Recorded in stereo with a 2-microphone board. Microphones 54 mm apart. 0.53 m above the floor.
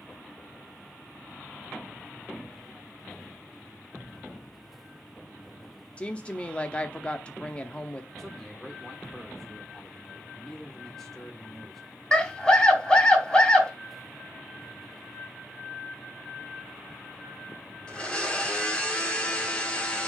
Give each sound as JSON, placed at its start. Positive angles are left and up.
{"t": 6.0, "sound": "a woman speaking", "side_deg": 20, "distance_m": 0.8}
{"t": 8.2, "sound": "a man speaking", "side_deg": 5, "distance_m": 1.3}
{"t": 12.1, "sound": "a scream", "side_deg": 15, "distance_m": 3.5}
{"t": 17.9, "sound": "a blender", "side_deg": 15, "distance_m": 3.5}